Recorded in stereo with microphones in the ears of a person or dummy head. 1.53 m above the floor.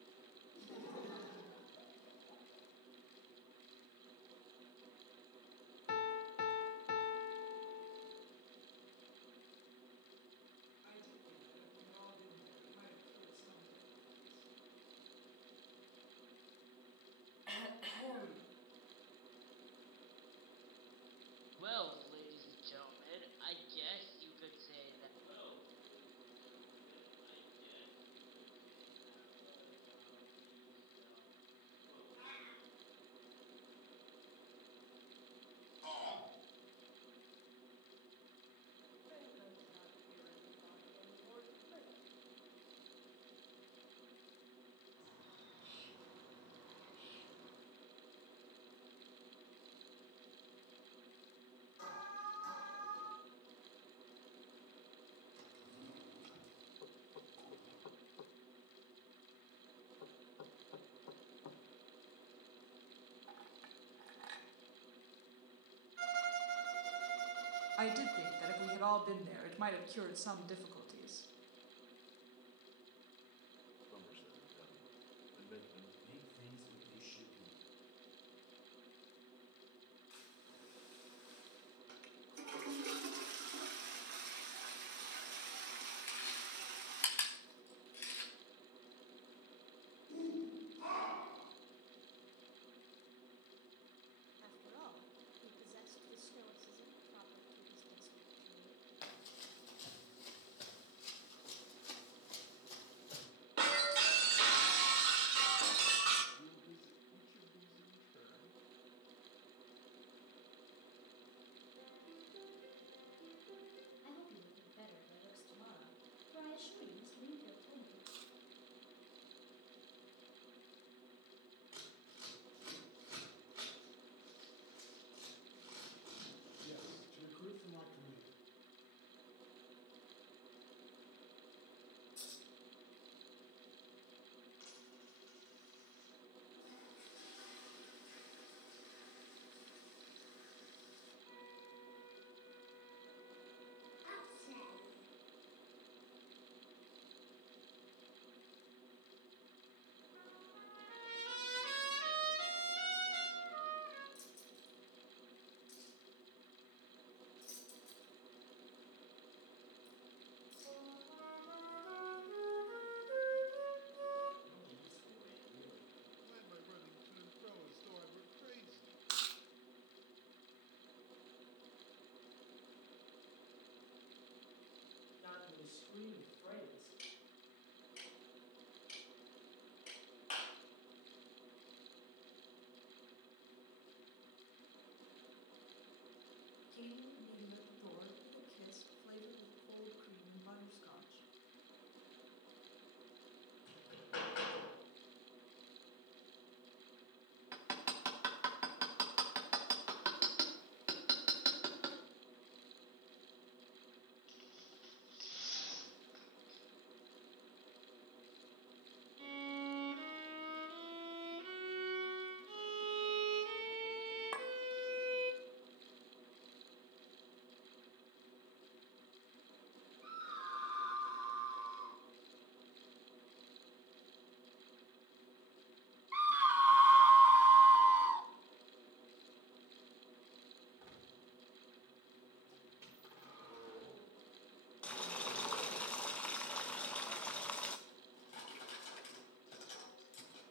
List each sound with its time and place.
0.5 s laughter: 15° left (ahead or behind), 4.5 m; by 2.7 s 50° left (ahead or behind), 3.5 m
5.9 s a piano: 65° left (ahead or behind), 0.5 m
10.8 s a woman speaking: 60° left (ahead or behind), 5 m
17.5 s throat clearing: centre (ahead or behind), 4 m
21.6 s laughter: 65° right (ahead or behind), 0.9 m
25.2 s laughter: 55° left (ahead or behind), 3 m
32.1 s a cat meowing: 20° left (ahead or behind), 4 m
35.8 s a shout: 65° left (ahead or behind), 4 m
39.1 s a woman speaking: 5° left (ahead or behind), 2.5 m
45.0 s a bird: 10° left (ahead or behind), 6 m
51.8 s an alarm: 50° left (ahead or behind), 5.5 m
55.4 s a drawer: 55° right (ahead or behind), 3.5 m
56.8 s knocking: 70° left (ahead or behind), 0.5 m
63.3 s a clink: 70° right (ahead or behind), 1.3 m
66.0 s a violin: 55° right (ahead or behind), 0.6 m
67.8 s a woman speaking: 65° right (ahead or behind), 1.3 m
73.9 s a man speaking: 10° left (ahead or behind), 1.7 m
76.0 s a man speaking: 55° left (ahead or behind), 5.5 m
80.1 s a splash: 70° left (ahead or behind), 4 m
81.9 s a toilet flushing: 50° right (ahead or behind), 0.9 m
86.1 s chewing: 15° left (ahead or behind), 1.8 m
90.1 s a shout: 60° left (ahead or behind), 5 m
94.4 s a woman speaking: 55° right (ahead or behind), 1.0 m
99.0 s running footsteps: 45° left (ahead or behind), 3.5 m; by 103.2 s 30° left (ahead or behind), 5 m
103.6 s breaking glass: 60° right (ahead or behind), 2.5 m
106.3 s a man speaking: 25° left (ahead or behind), 0.9 m
111.8 s a piano: 40° right (ahead or behind), 4.5 m
114.0 s a woman speaking: 35° left (ahead or behind), 3.5 m
118.0 s chewing: 60° right (ahead or behind), 0.8 m
121.7 s scissors: 20° right (ahead or behind), 3.5 m
126.6 s a man speaking: 45° left (ahead or behind), 3.5 m
132.2 s scissors: 10° left (ahead or behind), 6 m
134.6 s a dropped coin: 10° left (ahead or behind), 3 m
136.5 s a toilet flushing: 60° left (ahead or behind), 2.5 m
141.2 s a flute: 15° right (ahead or behind), 3 m
144.0 s a child speaking: 45° left (ahead or behind), 4 m
150.2 s a trumpet: 45° right (ahead or behind), 2.5 m
154.2 s keys jangling: 55° left (ahead or behind), 3.5 m
160.7 s a flute: 30° right (ahead or behind), 1.8 m
164.5 s a man speaking: 60° left (ahead or behind), 2 m
166.2 s a man speaking: 45° right (ahead or behind), 1.0 m
169.1 s chewing: 55° right (ahead or behind), 0.7 m
175.2 s a man speaking: 30° left (ahead or behind), 3.5 m
177.0 s ticking: 45° left (ahead or behind), 6 m
180.3 s a clap: 35° left (ahead or behind), 1.8 m
186.7 s a woman speaking: 80° left, 1.8 m
193.7 s hammering: 65° left (ahead or behind), 2.5 m
197.5 s hammering: 15° right (ahead or behind), 1.5 m
204.3 s tearing paper: 5° right (ahead or behind), 3.5 m
209.2 s a violin: 30° right (ahead or behind), 1.2 m
214.3 s a clink: 10° left (ahead or behind), 1.0 m
220.0 s a scream: 5° right (ahead or behind), 5.5 m
226.1 s a scream: 10° right (ahead or behind), 1.0 m
230.8 s a door slam: 15° right (ahead or behind), 4 m
234.8 s boiling: 5° left (ahead or behind), 0.5 m
237.9 s a drawer: 40° left (ahead or behind), 3.5 m